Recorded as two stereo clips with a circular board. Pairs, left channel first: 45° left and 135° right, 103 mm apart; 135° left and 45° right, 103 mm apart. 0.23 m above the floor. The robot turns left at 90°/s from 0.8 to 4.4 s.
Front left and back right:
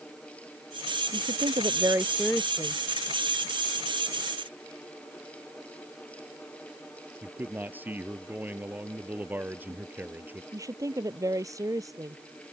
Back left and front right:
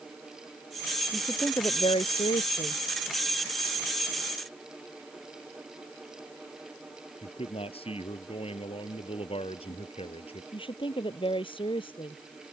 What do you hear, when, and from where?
1.1 s a woman speaking: 125° right; by 2.8 s 85° left
7.2 s a man speaking: 150° left
10.5 s a woman speaking: 165° left